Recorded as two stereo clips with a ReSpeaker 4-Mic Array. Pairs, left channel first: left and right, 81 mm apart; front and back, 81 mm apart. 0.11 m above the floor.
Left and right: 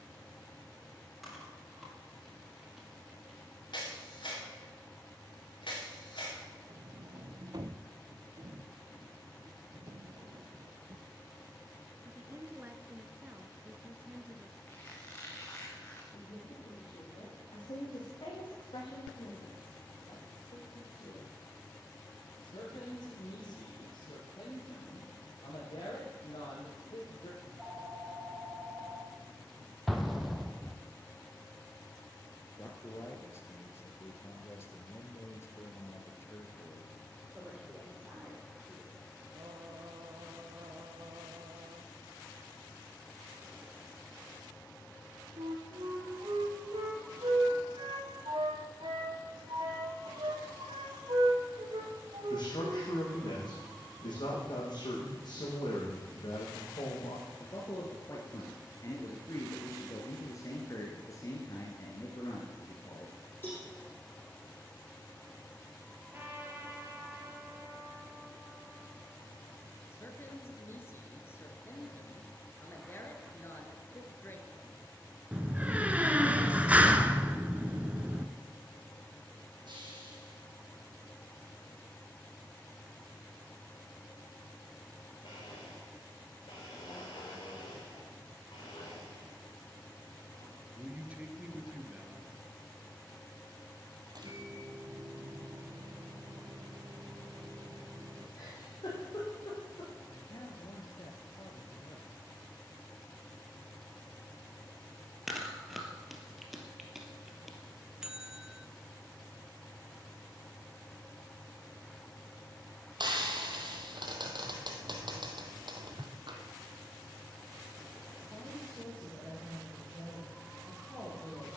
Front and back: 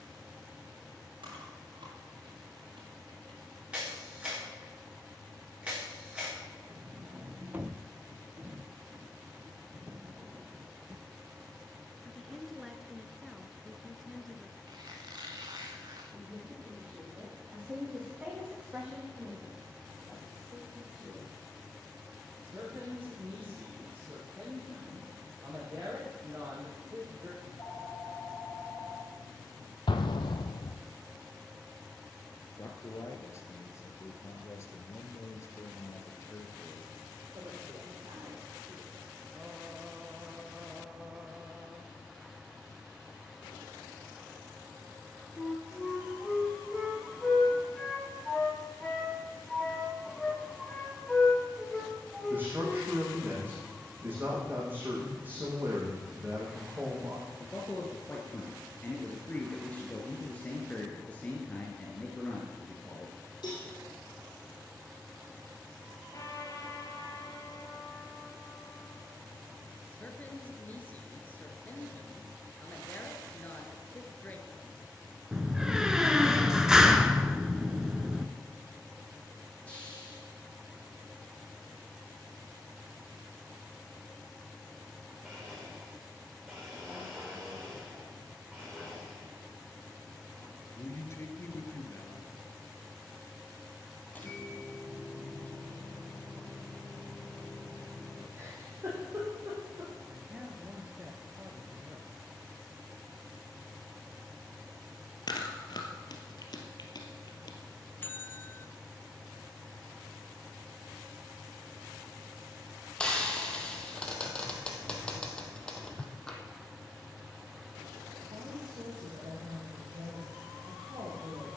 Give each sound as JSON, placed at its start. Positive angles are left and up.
{"t": 1.2, "sound": "chewing", "azimuth_deg": 180, "distance_m": 7.5}
{"t": 3.7, "sound": "a camera shutter", "azimuth_deg": 105, "distance_m": 6.0}
{"t": 6.7, "sound": "a sliding door", "azimuth_deg": -120, "distance_m": 0.7}
{"t": 12.1, "sound": "a woman speaking", "azimuth_deg": -100, "distance_m": 1.1}
{"t": 14.7, "sound": "a squeak", "azimuth_deg": 150, "distance_m": 3.0}
{"t": 16.1, "sound": "a woman speaking", "azimuth_deg": 110, "distance_m": 7.0}
{"t": 22.4, "sound": "a man speaking", "azimuth_deg": 115, "distance_m": 7.0}
{"t": 27.4, "sound": "a phone ringing", "azimuth_deg": -10, "distance_m": 0.8}
{"t": 29.9, "sound": "an explosion", "azimuth_deg": 0, "distance_m": 0.9}
{"t": 32.6, "sound": "a man speaking", "azimuth_deg": 40, "distance_m": 1.7}
{"t": 37.3, "sound": "a woman speaking", "azimuth_deg": -160, "distance_m": 6.0}
{"t": 39.4, "sound": "singing", "azimuth_deg": -105, "distance_m": 1.5}
{"t": 45.4, "sound": "a flute", "azimuth_deg": -85, "distance_m": 5.0}
{"t": 52.3, "sound": "a man speaking", "azimuth_deg": 115, "distance_m": 7.5}
{"t": 57.4, "sound": "a man speaking", "azimuth_deg": 65, "distance_m": 2.0}
{"t": 63.4, "sound": "a cowbell", "azimuth_deg": 25, "distance_m": 5.5}
{"t": 66.1, "sound": "a trumpet", "azimuth_deg": -35, "distance_m": 1.8}
{"t": 69.9, "sound": "a man speaking", "azimuth_deg": 55, "distance_m": 2.0}
{"t": 75.3, "sound": "a door slam", "azimuth_deg": -115, "distance_m": 0.9}
{"t": 79.7, "sound": "a hiss", "azimuth_deg": -75, "distance_m": 3.5}
{"t": 85.2, "sound": "a blender", "azimuth_deg": 100, "distance_m": 6.5}
{"t": 90.8, "sound": "a man speaking", "azimuth_deg": -30, "distance_m": 1.6}
{"t": 94.1, "sound": "a microwave", "azimuth_deg": -65, "distance_m": 2.5}
{"t": 98.4, "sound": "a giggle", "azimuth_deg": 125, "distance_m": 4.5}
{"t": 100.1, "sound": "a man speaking", "azimuth_deg": 110, "distance_m": 1.9}
{"t": 105.3, "sound": "chewing", "azimuth_deg": -5, "distance_m": 1.9}
{"t": 108.0, "sound": "a bell", "azimuth_deg": -20, "distance_m": 0.7}
{"t": 113.0, "sound": "frying", "azimuth_deg": -75, "distance_m": 1.9}
{"t": 116.3, "sound": "tapping", "azimuth_deg": -80, "distance_m": 1.9}
{"t": 118.2, "sound": "a woman speaking", "azimuth_deg": 165, "distance_m": 6.5}